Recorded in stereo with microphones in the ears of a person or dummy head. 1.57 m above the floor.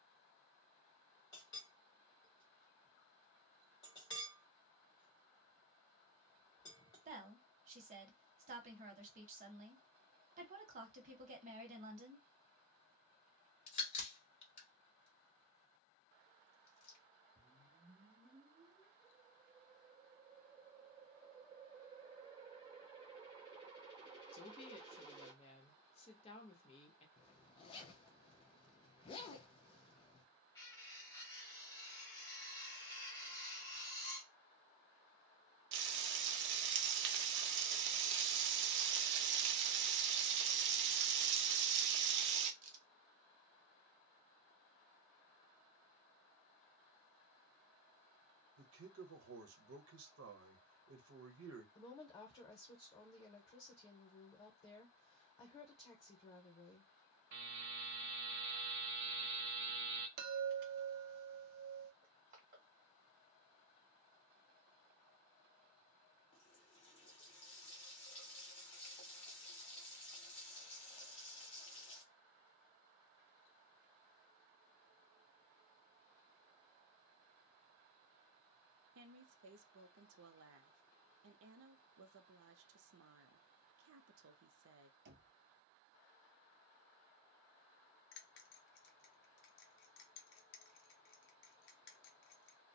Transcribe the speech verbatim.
Belle, she said, stopping her other speech suddenly, at what o'clock do people get married in London? So be it, said the young man. Sit down with me and... The kick of a horse broke his thigh, and for a year... The moment after I switched on the electricity in the room up there, I heard a taxi drive away. Henry's face broke into a laugh, and Anna was obliged to smile. Capital, he said.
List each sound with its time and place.
1.3 s a clink: 25° left (ahead or behind), 1.4 m
7.0 s a woman speaking: 45° right (ahead or behind), 1.1 m
13.7 s a crack: 40° left (ahead or behind), 1.2 m
17.4 s a whoosh: 25° right (ahead or behind), 1.1 m
24.3 s a woman speaking: 30° left (ahead or behind), 0.9 m
27.2 s a zipper: 30° left (ahead or behind), 0.6 m
30.6 s cutlery clinking: 20° left (ahead or behind), 1.0 m
35.7 s frying: 70° right (ahead or behind), 0.6 m
42.6 s a crack: 50° right (ahead or behind), 0.9 m
48.6 s a man speaking: 90° right, 0.9 m
51.8 s a woman speaking: 25° left (ahead or behind), 0.6 m
57.3 s a buzzer: 60° right (ahead or behind), 0.7 m
60.2 s a chime: 55° right (ahead or behind), 0.6 m
62.0 s crushing: 35° right (ahead or behind), 1.5 m
66.3 s a running tap: 35° left (ahead or behind), 0.9 m
79.0 s a woman speaking: 85° right, 0.6 m
85.0 s knocking: 65° right (ahead or behind), 0.7 m
88.1 s a bell: 65° left (ahead or behind), 0.6 m